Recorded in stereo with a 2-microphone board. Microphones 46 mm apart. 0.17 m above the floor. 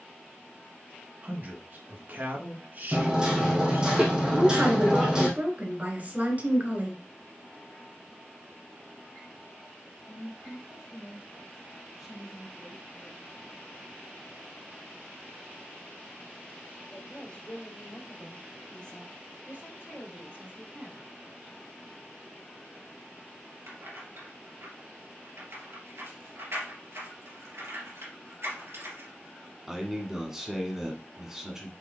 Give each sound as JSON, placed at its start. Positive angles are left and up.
{"t": 1.2, "sound": "a man speaking", "side_deg": -45, "distance_m": 1.7}
{"t": 2.9, "sound": "hammering", "side_deg": -20, "distance_m": 2.0}
{"t": 4.3, "sound": "a woman speaking", "side_deg": -40, "distance_m": 2.5}
{"t": 10.1, "sound": "a woman speaking", "side_deg": -10, "distance_m": 1.6}
{"t": 16.9, "sound": "a woman speaking", "side_deg": 20, "distance_m": 3.0}
{"t": 19.5, "sound": "a woman speaking", "side_deg": -45, "distance_m": 4.0}
{"t": 23.7, "sound": "keys jangling", "side_deg": -70, "distance_m": 2.0}
{"t": 29.7, "sound": "a man speaking", "side_deg": -10, "distance_m": 1.7}